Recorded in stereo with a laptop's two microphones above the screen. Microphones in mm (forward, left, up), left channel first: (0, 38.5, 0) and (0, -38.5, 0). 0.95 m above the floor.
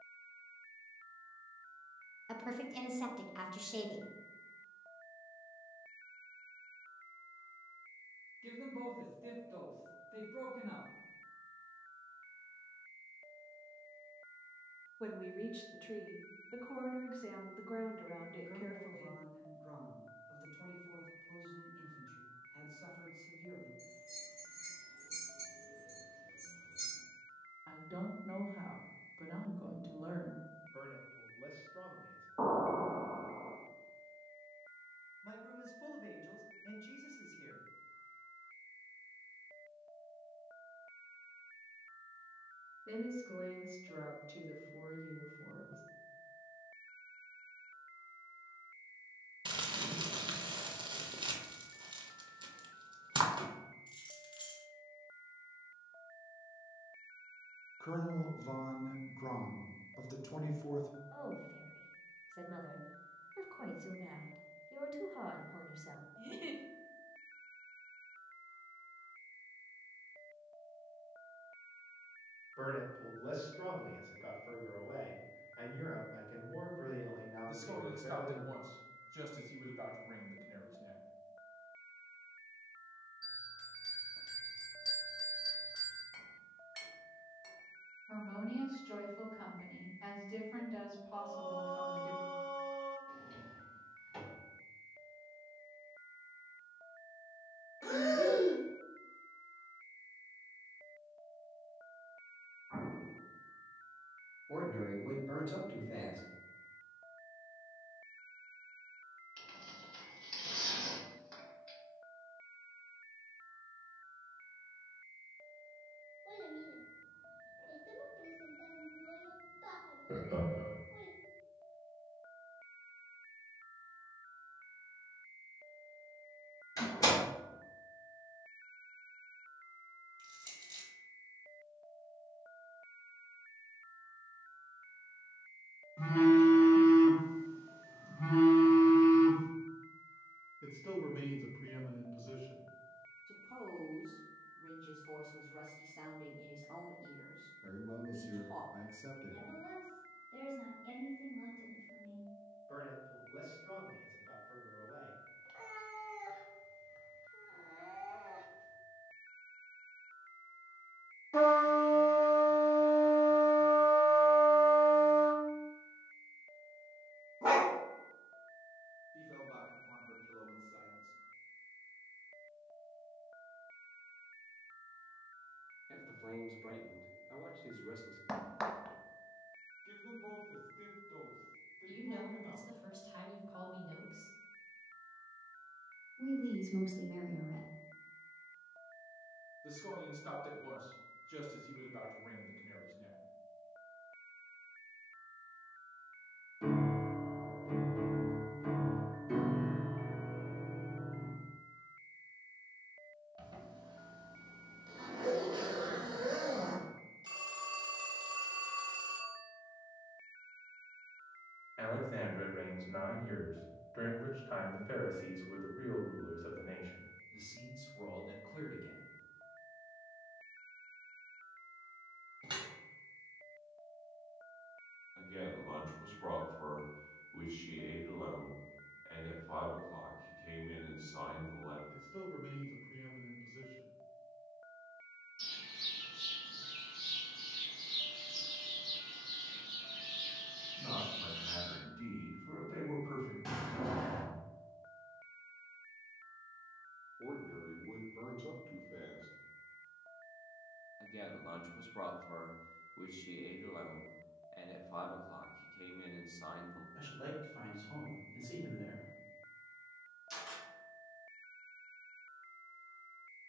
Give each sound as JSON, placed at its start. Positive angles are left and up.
{"t": 2.3, "sound": "a woman speaking", "side_deg": -5, "distance_m": 0.6}
{"t": 8.4, "sound": "a man speaking", "side_deg": -30, "distance_m": 0.9}
{"t": 15.0, "sound": "a woman speaking", "side_deg": 15, "distance_m": 0.9}
{"t": 18.4, "sound": "a man speaking", "side_deg": -5, "distance_m": 1.5}
{"t": 23.8, "sound": "a bell", "side_deg": 35, "distance_m": 1.8}
{"t": 27.7, "sound": "a woman speaking", "side_deg": -45, "distance_m": 0.9}
{"t": 30.7, "sound": "a man speaking", "side_deg": 20, "distance_m": 0.8}
{"t": 32.4, "sound": "an explosion", "side_deg": -10, "distance_m": 1.2}
{"t": 35.2, "sound": "a man speaking", "side_deg": 35, "distance_m": 0.9}
{"t": 42.9, "sound": "a woman speaking", "side_deg": -30, "distance_m": 0.8}
{"t": 49.5, "sound": "crumpling", "side_deg": -85, "distance_m": 0.5}
{"t": 53.9, "sound": "keys jangling", "side_deg": 75, "distance_m": 0.6}
{"t": 57.8, "sound": "a man speaking", "side_deg": 45, "distance_m": 0.7}
{"t": 61.1, "sound": "a woman speaking", "side_deg": -5, "distance_m": 0.9}
{"t": 66.2, "sound": "a giggle", "side_deg": -25, "distance_m": 0.7}
{"t": 72.6, "sound": "a man speaking", "side_deg": 45, "distance_m": 1.7}
{"t": 77.5, "sound": "a man speaking", "side_deg": -45, "distance_m": 0.8}
{"t": 83.2, "sound": "a bell", "side_deg": 60, "distance_m": 1.0}
{"t": 86.1, "sound": "a clink", "side_deg": 0, "distance_m": 1.1}
{"t": 88.1, "sound": "a woman speaking", "side_deg": 45, "distance_m": 2.0}
{"t": 91.1, "sound": "singing", "side_deg": -80, "distance_m": 0.5}
{"t": 93.1, "sound": "a drawer", "side_deg": 10, "distance_m": 1.2}
{"t": 97.8, "sound": "breathing", "side_deg": 40, "distance_m": 0.6}
{"t": 102.7, "sound": "an explosion", "side_deg": -15, "distance_m": 1.6}
{"t": 104.5, "sound": "a man speaking", "side_deg": 25, "distance_m": 1.6}
{"t": 109.4, "sound": "tearing paper", "side_deg": 15, "distance_m": 1.2}
{"t": 116.2, "sound": "a child speaking", "side_deg": 30, "distance_m": 2.0}
{"t": 120.1, "sound": "laughter", "side_deg": -45, "distance_m": 0.9}
{"t": 126.8, "sound": "a door slam", "side_deg": 45, "distance_m": 1.5}
{"t": 130.2, "sound": "crushing", "side_deg": -60, "distance_m": 1.4}
{"t": 136.0, "sound": "a phone buzzing", "side_deg": 20, "distance_m": 0.8}
{"t": 140.6, "sound": "a man speaking", "side_deg": 30, "distance_m": 0.9}
{"t": 143.3, "sound": "a woman speaking", "side_deg": 10, "distance_m": 1.2}
{"t": 147.6, "sound": "a man speaking", "side_deg": -35, "distance_m": 0.8}
{"t": 149.3, "sound": "a woman speaking", "side_deg": 60, "distance_m": 1.5}
{"t": 152.7, "sound": "a man speaking", "side_deg": 35, "distance_m": 2.0}
{"t": 155.4, "sound": "a cat meowing", "side_deg": -15, "distance_m": 0.5}
{"t": 161.3, "sound": "a trumpet", "side_deg": 35, "distance_m": 0.6}
{"t": 167.4, "sound": "a dog barking", "side_deg": -15, "distance_m": 1.1}
{"t": 169.1, "sound": "a man speaking", "side_deg": 25, "distance_m": 1.6}
{"t": 175.9, "sound": "a man speaking", "side_deg": 10, "distance_m": 1.1}
{"t": 178.3, "sound": "a crack", "side_deg": 0, "distance_m": 1.2}
{"t": 179.8, "sound": "a man speaking", "side_deg": 40, "distance_m": 1.7}
{"t": 181.9, "sound": "a woman speaking", "side_deg": -55, "distance_m": 1.4}
{"t": 186.2, "sound": "a woman speaking", "side_deg": -35, "distance_m": 0.8}
{"t": 189.6, "sound": "a man speaking", "side_deg": 20, "distance_m": 1.4}
{"t": 196.6, "sound": "a piano", "side_deg": 5, "distance_m": 0.5}
{"t": 203.4, "sound": "a zipper", "side_deg": -70, "distance_m": 0.8}
{"t": 207.2, "sound": "a phone ringing", "side_deg": -65, "distance_m": 1.0}
{"t": 211.8, "sound": "a man speaking", "side_deg": 35, "distance_m": 1.6}
{"t": 217.3, "sound": "a man speaking", "side_deg": 55, "distance_m": 1.6}
{"t": 222.4, "sound": "dripping", "side_deg": -75, "distance_m": 0.7}
{"t": 225.2, "sound": "a man speaking", "side_deg": 55, "distance_m": 1.8}
{"t": 231.9, "sound": "a man speaking", "side_deg": -5, "distance_m": 1.6}
{"t": 235.4, "sound": "a bird", "side_deg": 10, "distance_m": 2.0}
{"t": 240.8, "sound": "a man speaking", "side_deg": 50, "distance_m": 2.0}
{"t": 243.4, "sound": "a door slam", "side_deg": 5, "distance_m": 0.8}
{"t": 247.2, "sound": "a man speaking", "side_deg": 5, "distance_m": 1.3}
{"t": 251.0, "sound": "a man speaking", "side_deg": 50, "distance_m": 0.6}
{"t": 256.9, "sound": "a man speaking", "side_deg": 50, "distance_m": 1.7}
{"t": 260.3, "sound": "a camera shutter", "side_deg": -5, "distance_m": 1.4}